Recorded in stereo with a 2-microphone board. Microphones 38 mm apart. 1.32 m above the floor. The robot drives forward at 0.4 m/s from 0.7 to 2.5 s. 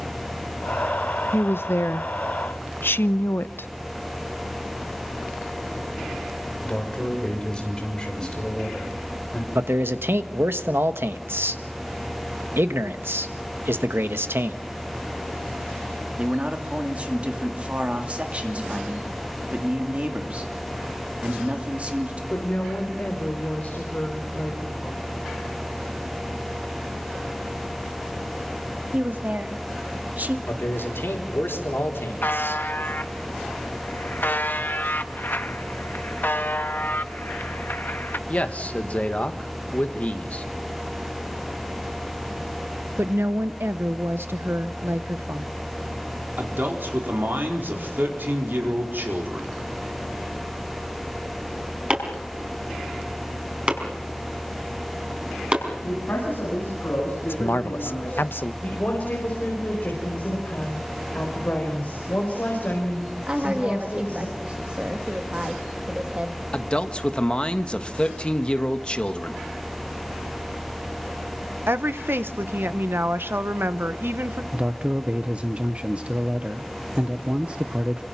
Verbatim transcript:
He was there. She knew it. Doctor obeyed his injunctions to the letter. But there is a taint worse than all taints. Ignorance is the greatest taint. They were not opponents from different far-off sections fighting, but near neighbors. And nothing seemed to... But no one ever was to her like before. He was there. She... But there is a taint worse than all taints. Yes, said Zadok, with ease. But no one ever was to her like her father. Adults with the minds of thirteen-year-old children. It's marvelous. Absolutely. One tablespoon of chicken in a pan, add to brine. One sliced onion. I hardly ever take breakfast, sir, he replied, with his head. Adults with the minds of thirteen-year-old children. Every face looking at me now I shall remember, even for... The doctor obeyed his injunctions to the letter, and at once departed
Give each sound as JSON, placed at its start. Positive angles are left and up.
{"t": 1.3, "sound": "a woman speaking", "side_deg": 70, "distance_m": 0.7}
{"t": 6.6, "sound": "a man speaking", "side_deg": 20, "distance_m": 6.5}
{"t": 9.6, "sound": "a man speaking", "side_deg": -85, "distance_m": 1.3}
{"t": 16.2, "sound": "a man speaking", "side_deg": -35, "distance_m": 3.0}
{"t": 22.3, "sound": "a woman speaking", "side_deg": 40, "distance_m": 4.0}
{"t": 28.9, "sound": "a woman speaking", "side_deg": -50, "distance_m": 1.9}
{"t": 30.5, "sound": "a man speaking", "side_deg": 80, "distance_m": 4.5}
{"t": 32.2, "sound": "a buzzer", "side_deg": 55, "distance_m": 1.0}
{"t": 38.3, "sound": "a man speaking", "side_deg": 35, "distance_m": 1.7}
{"t": 43.0, "sound": "a woman speaking", "side_deg": -75, "distance_m": 0.8}
{"t": 46.4, "sound": "a man speaking", "side_deg": -60, "distance_m": 4.5}
{"t": 51.9, "sound": "chopping", "side_deg": -30, "distance_m": 5.0}
{"t": 55.8, "sound": "a man speaking", "side_deg": 60, "distance_m": 9.0}
{"t": 57.2, "sound": "a man speaking", "side_deg": 65, "distance_m": 1.0}
{"t": 58.6, "sound": "a woman speaking", "side_deg": 40, "distance_m": 5.0}
{"t": 63.3, "sound": "a woman speaking", "side_deg": -35, "distance_m": 1.6}
{"t": 66.5, "sound": "a man speaking", "side_deg": 25, "distance_m": 1.4}
{"t": 71.7, "sound": "a woman speaking", "side_deg": -75, "distance_m": 1.1}
{"t": 74.5, "sound": "a man speaking", "side_deg": -30, "distance_m": 0.9}